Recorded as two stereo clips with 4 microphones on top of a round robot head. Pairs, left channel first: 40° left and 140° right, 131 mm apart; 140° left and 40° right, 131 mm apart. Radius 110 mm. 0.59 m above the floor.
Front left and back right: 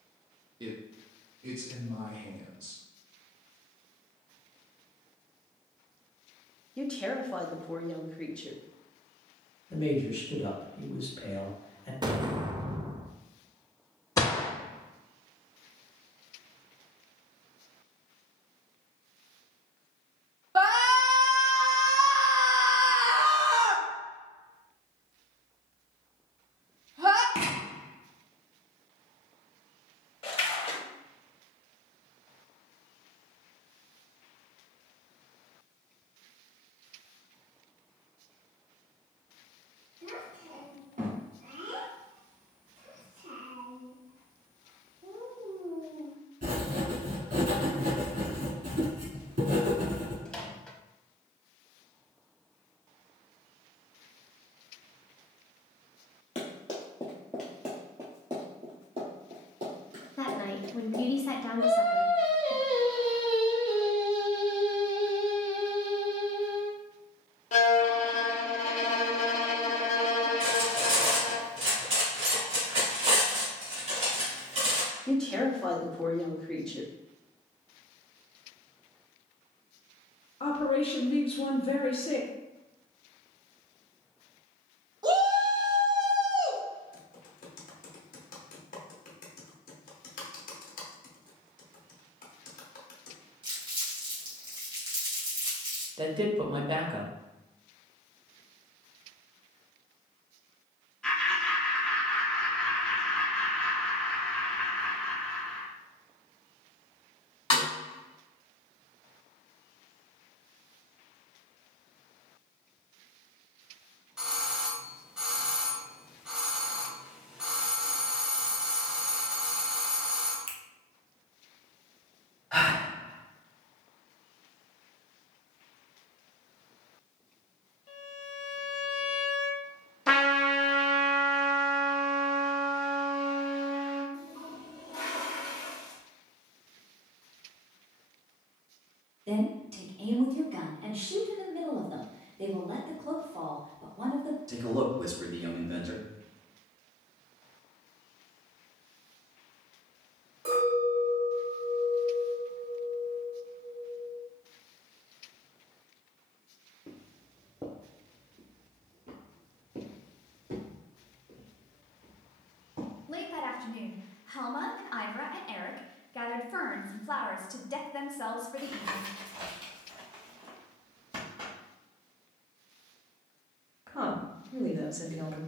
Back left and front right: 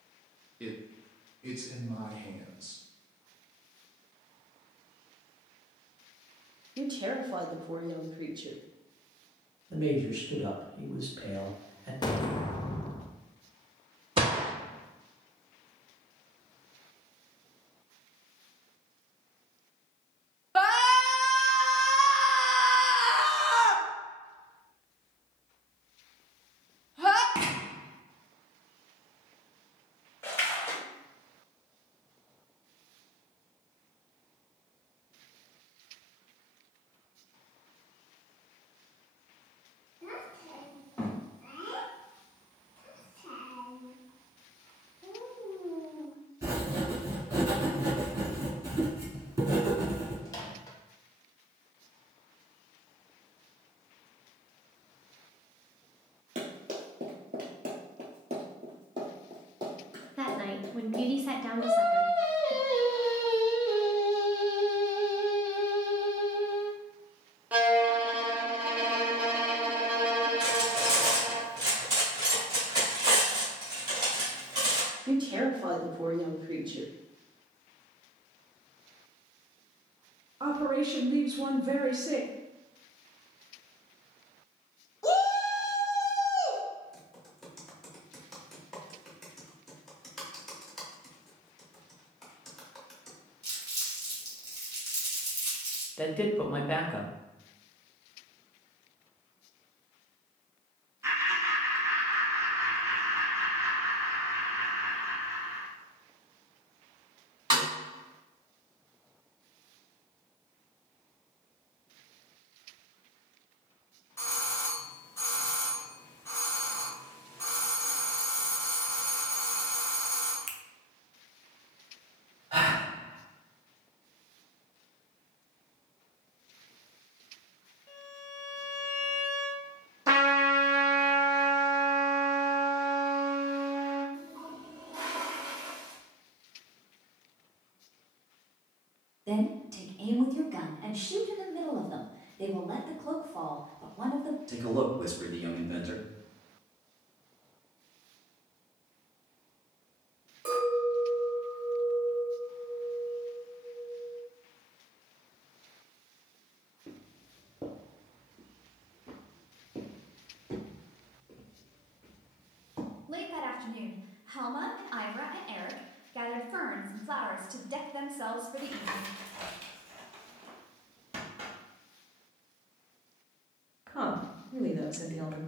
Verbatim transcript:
It, it's in my hands. You terrified the poor young creature. The Major stood up. He was pale and pale. That night, when Beauty sat down to supper, you terrified the poor young creature. Operation leaves one very sick. That did put my back up. Then take aim with your gun and shoot in the middle of them. They will let the cloak fall, but one of them... Take a look, whispered the young inventor. Late that afternoon, Helma and Ivra and Eric gathered ferns and flowers to deck themselves for the evening. Huh, really though, said the elder.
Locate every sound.
0.6 s a man speaking: 115° right, 0.6 m; by 2.8 s 110° right, 2.5 m
6.8 s a woman speaking: 35° right, 0.8 m
9.7 s a man speaking: 10° left, 2.0 m
12.0 s an explosion: straight behind, 0.6 m
14.2 s a gunshot: 10° right, 1.8 m
20.6 s a shout: 130° right, 0.8 m
27.4 s writing: 100° right, 0.8 m
30.2 s a splash: 70° left, 1.1 m
40.0 s a child speaking: 145° right, 1.6 m
46.4 s writing: 110° right, 1.6 m
50.2 s a microwave: 120° left, 0.9 m
56.4 s running footsteps: 5° right, 1.1 m; by 61.0 s 110° right, 2.5 m
60.2 s a woman speaking: 30° left, 0.6 m
61.6 s singing: 155° right, 0.9 m
67.5 s a violin: 35° left, 0.8 m
70.4 s cutlery clinking: 100° right, 1.8 m
75.1 s a woman speaking: 40° right, 1.2 m
80.4 s a woman speaking: 10° left, 1.1 m
85.0 s a shout: 170° right, 0.9 m
86.9 s typing on a keyboard: 50° left, 0.9 m
93.4 s crumpling: 95° right, 2.0 m
96.0 s a man speaking: 145° right, 0.9 m
101.0 s laughter: 30° right, 1.1 m
107.5 s a snare drum: 5° left, 1.9 m
114.2 s a doorbell: 150° left, 1.0 m
120.5 s a finger snap: 135° right, 0.8 m
122.5 s a gasp: 40° right, 1.6 m
127.9 s a violin: 70° left, 0.9 m
130.1 s a trumpet: 40° right, 1.1 m
134.1 s a toilet flushing: 5° right, 1.2 m
139.3 s a woman speaking: 105° right, 1.7 m
144.5 s a man speaking: 90° right, 1.4 m
150.4 s a clink: 90° right, 1.6 m
156.9 s footsteps: 80° left, 0.6 m; by 162.9 s 110° right, 3 m
163.1 s a woman speaking: 5° right, 0.8 m
168.6 s tapping: 85° right, 1.0 m
173.9 s a woman speaking: 120° right, 1.1 m